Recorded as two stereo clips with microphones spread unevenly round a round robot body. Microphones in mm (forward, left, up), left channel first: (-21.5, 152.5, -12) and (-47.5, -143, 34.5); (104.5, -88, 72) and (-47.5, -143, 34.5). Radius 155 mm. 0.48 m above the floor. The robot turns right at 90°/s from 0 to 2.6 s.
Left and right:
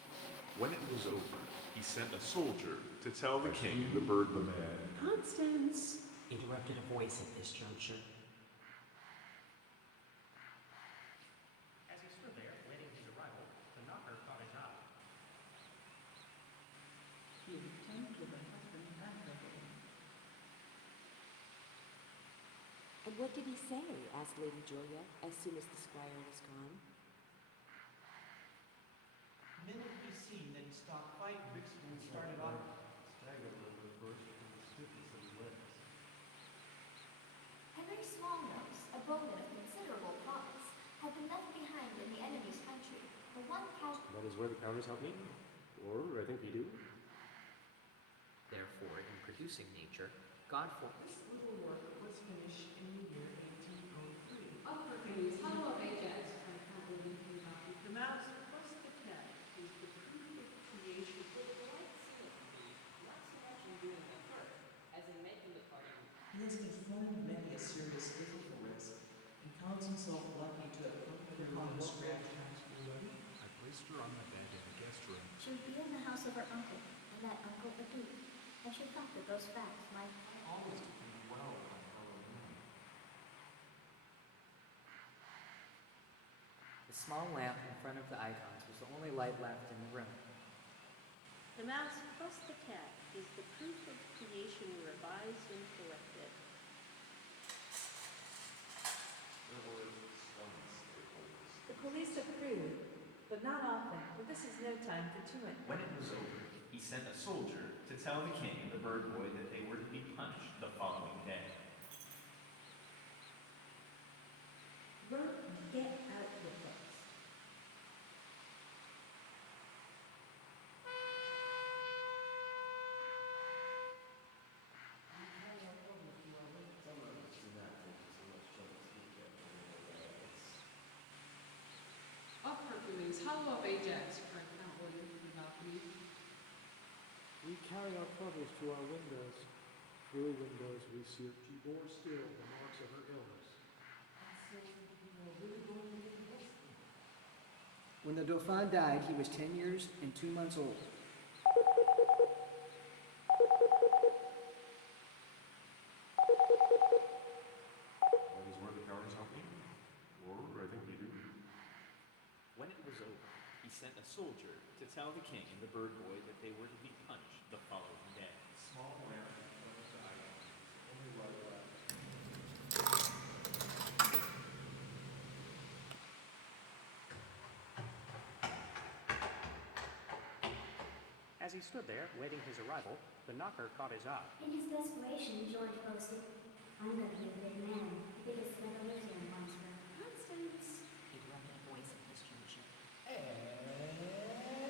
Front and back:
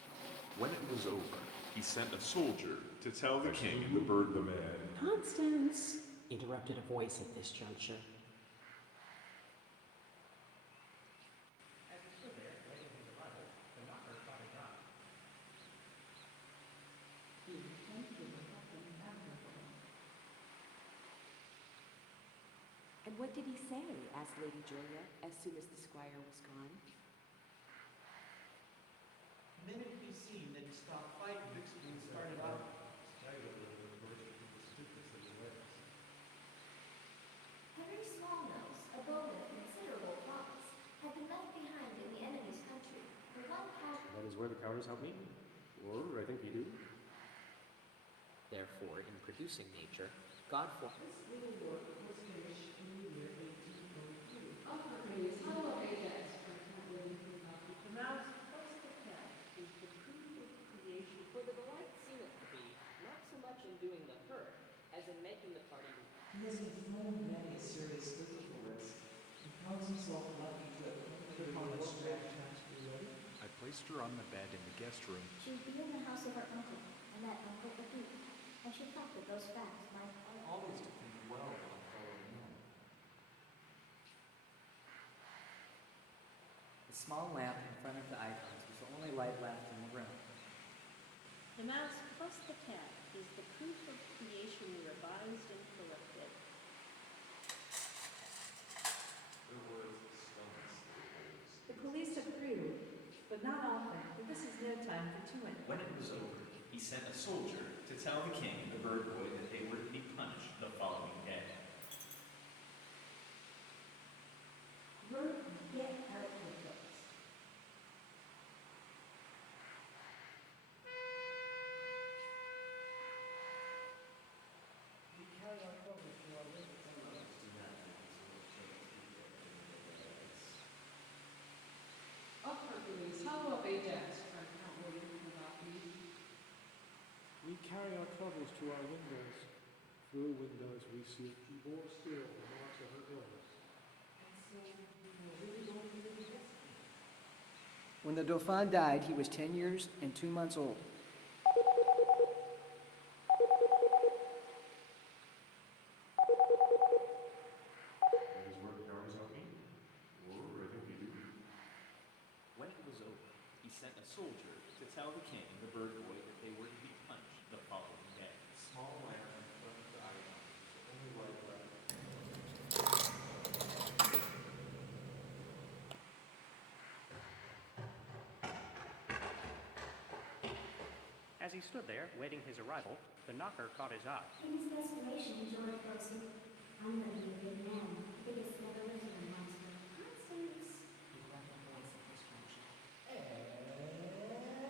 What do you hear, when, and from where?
0.6 s a man speaking: 175° right, 1.1 m; by 4.4 s 10° left, 1.1 m
3.4 s a man speaking: 10° right, 1.5 m
5.0 s a woman speaking: 120° right, 1.1 m
11.9 s a man speaking: 125° left, 3 m
17.4 s a woman speaking: 125° left, 5.5 m
23.0 s a woman speaking: 130° left, 0.8 m
29.6 s a man speaking: 155° right, 3 m
31.5 s a man speaking: straight ahead, 3 m
37.8 s a woman speaking: 50° left, 3 m
44.1 s a man speaking: 75° left, 0.8 m
48.5 s a man speaking: 125° right, 1.2 m
51.0 s a woman speaking: 90° left, 5 m
54.6 s a woman speaking: 55° left, 4 m
57.8 s a woman speaking: 110° left, 4 m
61.3 s a man speaking: 85° right, 1.7 m
66.3 s a woman speaking: 75° left, 5.5 m
71.3 s a man speaking: 135° right, 1.7 m
73.4 s a man speaking: 75° right, 1.1 m
75.4 s a woman speaking: 60° left, 1.6 m
80.2 s a man speaking: 120° right, 4 m
86.9 s a man speaking: 170° left, 1.4 m
91.6 s a woman speaking: 15° left, 1.3 m
97.4 s cutlery clinking: 70° right, 2.5 m
99.5 s a man speaking: 15° left, 3.5 m
101.7 s a woman speaking: 160° right, 2 m
105.7 s a man speaking: 5° right, 3.5 m
111.8 s a dropped coin: 105° right, 5 m
115.0 s a woman speaking: 85° left, 5 m
120.8 s a trumpet: 55° left, 0.6 m
125.1 s a man speaking: 60° right, 2.5 m
126.8 s a man speaking: 10° left, 5.5 m
132.4 s a woman speaking: 120° left, 4 m
137.4 s a man speaking: 60° left, 0.8 m
141.4 s a man speaking: 85° left, 1.1 m
144.2 s a woman speaking: 10° left, 5 m
148.0 s a man speaking: 100° right, 0.7 m
151.4 s a phone ringing: 45° left, 0.5 m
158.3 s a man speaking: 160° left, 2.5 m
162.6 s a man speaking: 65° left, 1.1 m
168.5 s a man speaking: 30° right, 4.5 m
171.9 s a dropped coin: 105° right, 0.7 m
177.1 s running footsteps: 130° left, 4.5 m; by 181.0 s 80° left, 3 m
181.4 s a man speaking: straight behind, 0.7 m
184.4 s a woman speaking: 35° left, 7 m
189.9 s a woman speaking: 150° left, 3 m
193.1 s a man speaking: 145° left, 2.5 m